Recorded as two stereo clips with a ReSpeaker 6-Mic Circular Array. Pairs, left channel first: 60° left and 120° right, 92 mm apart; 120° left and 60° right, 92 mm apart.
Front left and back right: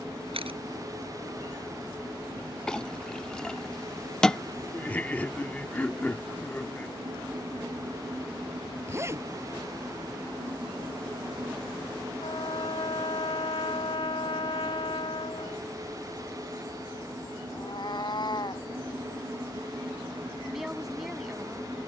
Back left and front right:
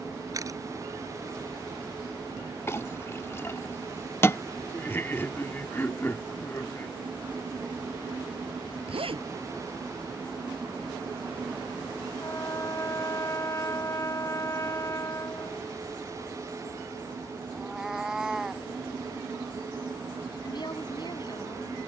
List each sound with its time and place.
0.3 s a camera shutter: 115° right
2.7 s a clink: 135° left
4.7 s laughter: 105° left
8.9 s a zipper: 60° right
12.2 s a trumpet: 65° left
17.5 s a cat meowing: 25° left
20.4 s a woman speaking: 155° left